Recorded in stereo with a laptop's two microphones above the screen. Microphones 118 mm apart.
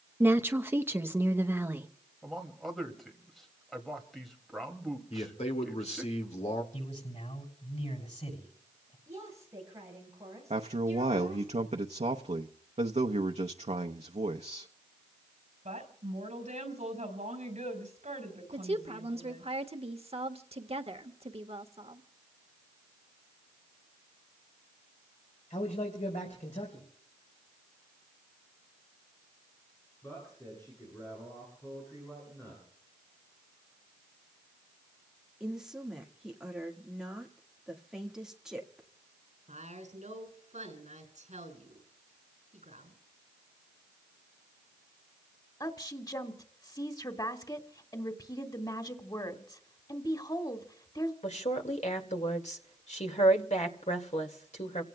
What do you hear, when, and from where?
0.2 s a woman speaking: 20° right (ahead or behind), 0.8 m
2.2 s a man speaking: centre (ahead or behind), 2 m
5.1 s a man speaking: 60° left (ahead or behind), 2 m
6.7 s a man speaking: 65° left (ahead or behind), 6.5 m
9.1 s a woman speaking: 25° right (ahead or behind), 8 m
10.5 s a man speaking: 65° right (ahead or behind), 0.7 m
15.7 s a woman speaking: 70° right (ahead or behind), 4.5 m
18.5 s a woman speaking: 55° right (ahead or behind), 1.2 m
25.5 s a man speaking: 85° left, 4 m
30.0 s a man speaking: 20° left (ahead or behind), 9.5 m
35.4 s a woman speaking: 5° right (ahead or behind), 1.7 m
39.5 s a woman speaking: 70° right (ahead or behind), 5 m
45.6 s a woman speaking: 35° left (ahead or behind), 2 m
51.2 s a woman speaking: 70° left (ahead or behind), 1.9 m